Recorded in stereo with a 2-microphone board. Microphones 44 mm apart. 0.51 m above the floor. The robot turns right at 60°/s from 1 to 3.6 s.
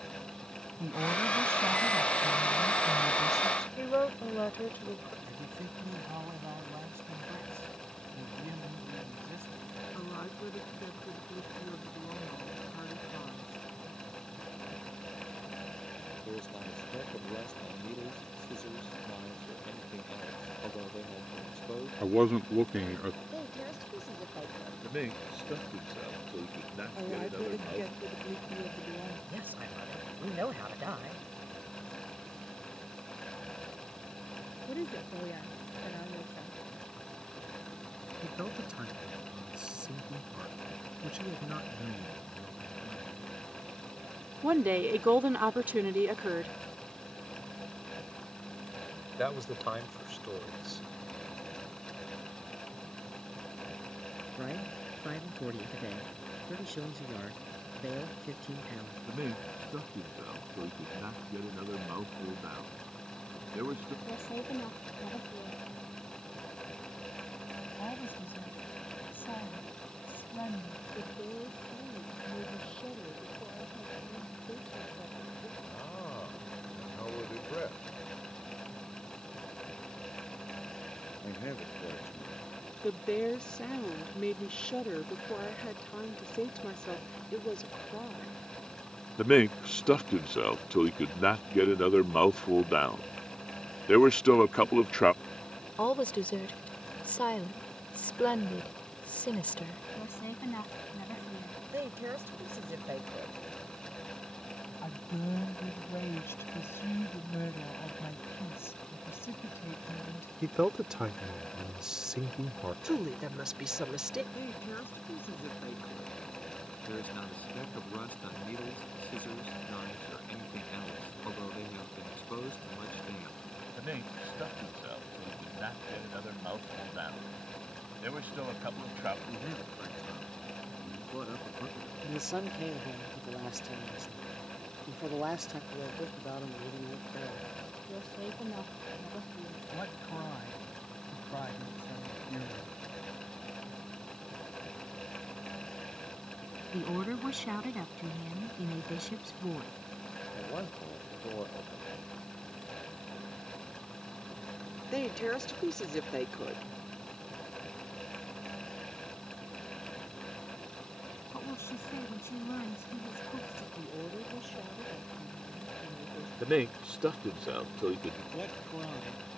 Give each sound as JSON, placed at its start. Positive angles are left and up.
{"t": 0.8, "sound": "a woman speaking", "azimuth_deg": -145}
{"t": 3.8, "sound": "a woman speaking", "side_deg": 45}
{"t": 5.2, "sound": "a man speaking", "side_deg": -75}
{"t": 9.9, "sound": "a woman speaking", "side_deg": 75}
{"t": 16.2, "sound": "a man speaking", "side_deg": 15}
{"t": 22.0, "sound": "a man speaking", "side_deg": -15}
{"t": 23.3, "sound": "a woman speaking", "side_deg": -5}
{"t": 24.8, "sound": "a man speaking", "side_deg": -15}
{"t": 26.9, "sound": "a woman speaking", "side_deg": -5}
{"t": 29.3, "sound": "a man speaking", "side_deg": -45}
{"t": 34.7, "sound": "a woman speaking", "side_deg": 70}
{"t": 38.2, "sound": "a man speaking", "side_deg": -20}
{"t": 44.4, "sound": "a woman speaking", "side_deg": -40}
{"t": 49.2, "sound": "a man speaking", "side_deg": 5}
{"t": 54.4, "sound": "a man speaking", "side_deg": 5}
{"t": 59.1, "sound": "a man speaking", "side_deg": -45}
{"t": 64.0, "sound": "a woman speaking", "side_deg": 65}
{"t": 67.8, "sound": "a woman speaking", "side_deg": 50}
{"t": 70.9, "sound": "a woman speaking", "side_deg": 20}
{"t": 75.6, "sound": "a man speaking", "side_deg": 40}
{"t": 81.2, "sound": "a man speaking", "side_deg": 85}
{"t": 82.8, "sound": "a woman speaking", "side_deg": 20}
{"t": 89.2, "sound": "a man speaking", "side_deg": 20}
{"t": 95.8, "sound": "a woman speaking", "side_deg": 35}
{"t": 100.0, "sound": "a woman speaking", "side_deg": 65}
{"t": 101.7, "sound": "a woman speaking", "side_deg": -70}
{"t": 104.8, "sound": "a woman speaking", "side_deg": 70}
{"t": 110.4, "sound": "a man speaking", "side_deg": -15}
{"t": 112.8, "sound": "a woman speaking", "side_deg": -15}
{"t": 114.3, "sound": "a woman speaking", "side_deg": 55}
{"t": 116.9, "sound": "a man speaking", "side_deg": 35}
{"t": 123.8, "sound": "a man speaking", "side_deg": -40}
{"t": 129.3, "sound": "a man speaking", "side_deg": 5}
{"t": 132.0, "sound": "a man speaking", "side_deg": -10}
{"t": 135.7, "sound": "a man speaking", "side_deg": 85}
{"t": 137.9, "sound": "a woman speaking", "side_deg": 15}
{"t": 139.7, "sound": "a man speaking", "side_deg": 55}
{"t": 146.7, "sound": "a woman speaking", "side_deg": -5}
{"t": 150.3, "sound": "a man speaking", "side_deg": 65}
{"t": 154.9, "sound": "a woman speaking", "side_deg": 10}
{"t": 161.3, "sound": "a woman speaking", "side_deg": 75}
{"t": 163.8, "sound": "a woman speaking", "side_deg": 0}
{"t": 166.4, "sound": "a man speaking", "side_deg": -20}
{"t": 168.3, "sound": "a man speaking", "side_deg": 15}